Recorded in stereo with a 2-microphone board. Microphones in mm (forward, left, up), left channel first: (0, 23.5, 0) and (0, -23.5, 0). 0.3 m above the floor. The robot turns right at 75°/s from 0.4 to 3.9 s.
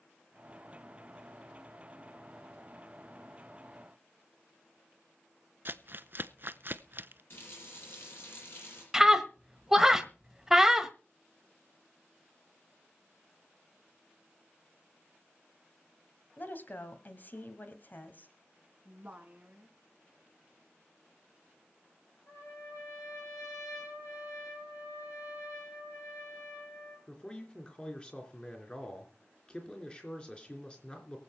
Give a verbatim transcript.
Ah! Wah! Ah! Let us go and see what it says. Liar. Before you can call yourself a man at all, Kipling assures us you must not look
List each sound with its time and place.
5.7 s crumpling: 50° right (ahead or behind), 0.6 m
7.3 s a running tap: 50° left (ahead or behind), 6.5 m
8.9 s a scream: 10° right (ahead or behind), 1.3 m
16.4 s a woman speaking: 40° left (ahead or behind), 2.0 m
18.9 s a woman speaking: 30° right (ahead or behind), 3 m
22.3 s a trumpet: 85° left, 7.5 m
27.1 s a man speaking: 20° left (ahead or behind), 3.5 m